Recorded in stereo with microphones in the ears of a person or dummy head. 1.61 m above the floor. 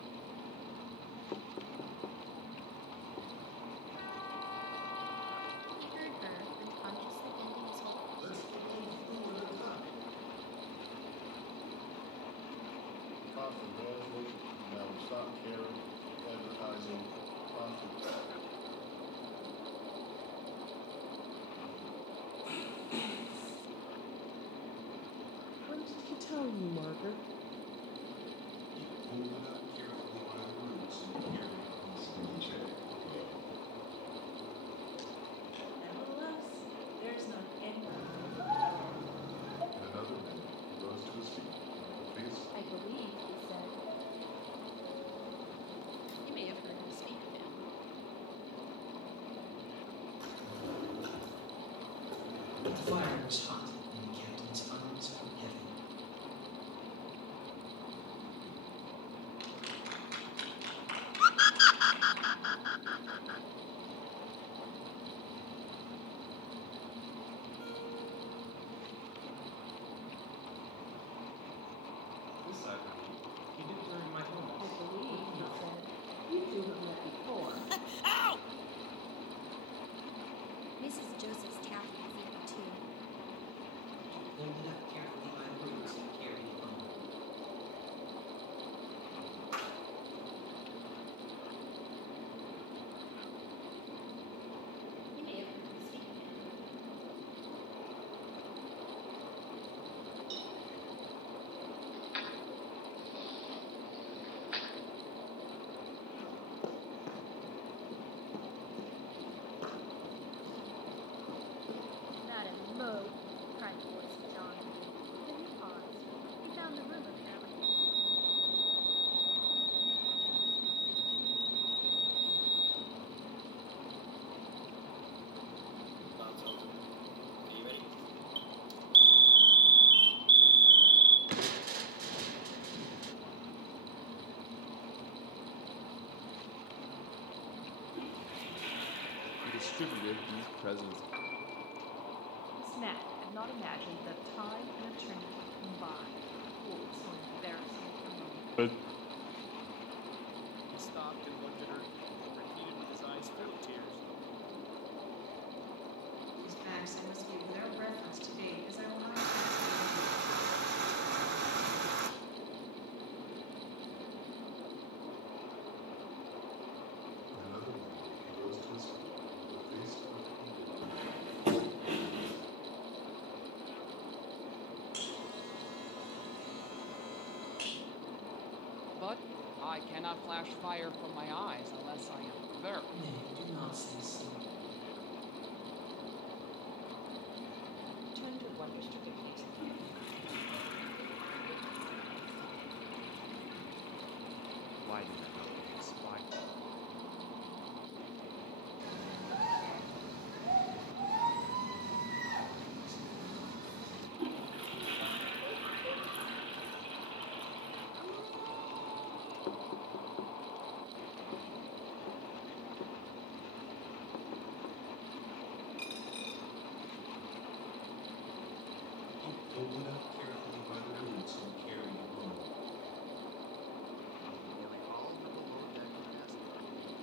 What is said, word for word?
Profit management, now we stop caring, advertising, profit. When did he tell you, Margaret? He pulled it up carefully by the roots and carried a piece in each egg. Nevertheless, there's no end. In another minute, he rose to his feet. Please? I believe he said. You may have heard him speak now. The fire was hot in the captain's arms from heaven. This I believe. He did it during my illness. I believe he said. You two have met before. Ow! Missus Joseph's taffy is eaten too. He pulled it up carefully by the roots and carried it home. You may have heard him speak now. Mo, cried the voice of John. Then he paused. He found the room apparently. Bomb's open. Are you ready? He distributed these presents. Matt had not imagined that time and eternity combined would so embarrassing a moment. But he stopped and looked at her and repeated with his eyes full of tears. These facts I must give without reference to date, as I will not Another one, he rose to his feet, with a face of But I cannot flash fire from my eyes unless I am very... Nay, do not say so. Turn to wonders to dictate. Why did I not get inspired? Pulled it up carefully by the roots and carried it home.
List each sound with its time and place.
1.3 s knocking: 20° left (ahead or behind), 0.8 m
3.9 s a trumpet: 20° left (ahead or behind), 7 m
5.8 s a woman speaking: 60° right (ahead or behind), 1.0 m
8.2 s a man speaking: 65° right (ahead or behind), 5.5 m
13.2 s a man speaking: 20° left (ahead or behind), 9 m
18.0 s a dog barking: 55° right (ahead or behind), 5 m
22.4 s throat clearing: 15° left (ahead or behind), 1.1 m
25.7 s a woman speaking: 25° left (ahead or behind), 1.1 m
28.8 s a man speaking: 30° right (ahead or behind), 8.5 m
31.1 s a squeak: 20° left (ahead or behind), 8 m
35.8 s a woman speaking: 15° left (ahead or behind), 4 m
37.9 s a scream: 15° right (ahead or behind), 1.7 m
39.8 s a man speaking: 5° right (ahead or behind), 3 m
42.5 s a woman speaking: 30° left (ahead or behind), 1.5 m
43.9 s a chime: 30° left (ahead or behind), 7 m
46.2 s a woman speaking: 60° left (ahead or behind), 1.6 m
50.2 s a drawer: 20° right (ahead or behind), 1.8 m
52.7 s a man speaking: 30° right (ahead or behind), 8 m
59.4 s a clap: 55° right (ahead or behind), 6 m
61.2 s a scream: 85° left, 0.5 m
67.6 s a guitar: 45° right (ahead or behind), 5.5 m
72.5 s a man speaking: 30° right (ahead or behind), 3 m
74.6 s a woman speaking: 25° right (ahead or behind), 1.7 m
77.4 s laughter: 25° left (ahead or behind), 0.8 m
80.8 s a woman speaking: 45° left (ahead or behind), 2.0 m
84.1 s a man speaking: 20° right (ahead or behind), 8.5 m
89.5 s a door slam: 60° right (ahead or behind), 6.5 m
95.2 s a woman speaking: 30° right (ahead or behind), 4.5 m
100.3 s a cowbell: 60° right (ahead or behind), 2.5 m
101.9 s keys jangling: 5° right (ahead or behind), 5.5 m
106.2 s running footsteps: 35° left (ahead or behind), 3 m; by 113.0 s 60° right (ahead or behind), 4.5 m
112.2 s a woman speaking: 15° right (ahead or behind), 0.7 m
117.6 s a fire alarm: 45° right (ahead or behind), 5 m
126.2 s an alarm: 25° right (ahead or behind), 0.8 m
131.3 s crushing: 45° right (ahead or behind), 0.7 m
137.9 s a toilet flushing: 45° right (ahead or behind), 4.5 m
139.4 s a man speaking: 55° left (ahead or behind), 0.9 m
141.1 s a piano: centre (ahead or behind), 2 m
142.6 s a woman speaking: 15° left (ahead or behind), 1.6 m
148.6 s hammering: 5° left (ahead or behind), 0.7 m
150.7 s a man speaking: 65° left (ahead or behind), 0.9 m
156.4 s a woman speaking: 60° right (ahead or behind), 4.5 m
159.2 s crushing: 50° right (ahead or behind), 1.0 m
167.3 s a man speaking: 75° right (ahead or behind), 5.5 m
170.8 s cutlery clinking: 30° right (ahead or behind), 2.5 m
174.9 s a buzzer: 50° right (ahead or behind), 4.5 m
178.9 s a woman speaking: 5° right (ahead or behind), 0.7 m
182.9 s a woman speaking: 25° right (ahead or behind), 4.5 m
188.1 s a woman speaking: 25° right (ahead or behind), 2 m
189.5 s a toilet flushing: 20° left (ahead or behind), 4 m
194.8 s a man speaking: 50° left (ahead or behind), 0.9 m
196.3 s a cowbell: 20° left (ahead or behind), 9.5 m
198.8 s a scream: 50° right (ahead or behind), 1.8 m
204.2 s a toilet flushing: 25° right (ahead or behind), 0.9 m
208.0 s a shout: 40° right (ahead or behind), 1.2 m
209.5 s knocking: 55° left (ahead or behind), 1.0 m
215.8 s a dropped coin: 10° left (ahead or behind), 1.5 m
219.2 s a man speaking: 20° left (ahead or behind), 8 m
224.6 s a man speaking: 85° right, 1.2 m